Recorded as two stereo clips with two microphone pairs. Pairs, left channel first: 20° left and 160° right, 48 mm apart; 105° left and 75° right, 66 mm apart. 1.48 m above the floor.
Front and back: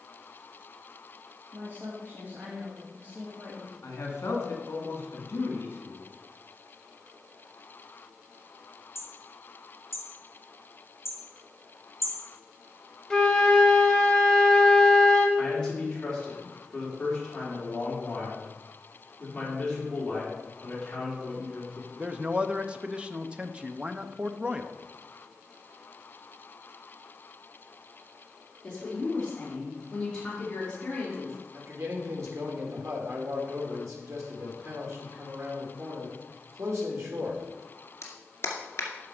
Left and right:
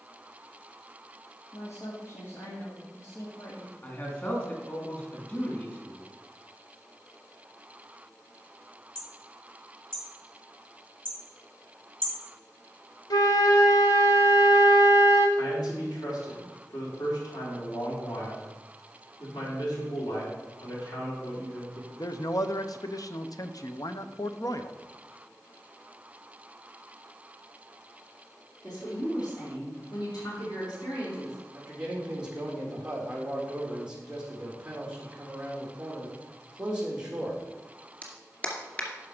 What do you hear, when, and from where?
1.5 s a woman speaking: 150° left, 2 m
3.8 s a man speaking: 50° left, 3 m
8.9 s hammering: 35° left, 1.8 m
13.1 s a flute: 95° left, 1.2 m
15.4 s a man speaking: 95° left, 4 m
21.9 s a man speaking: 130° left, 0.7 m
28.6 s a woman speaking: 95° left, 4 m
31.5 s a man speaking: 150° right, 2.5 m
38.0 s a clap: 40° left, 2.5 m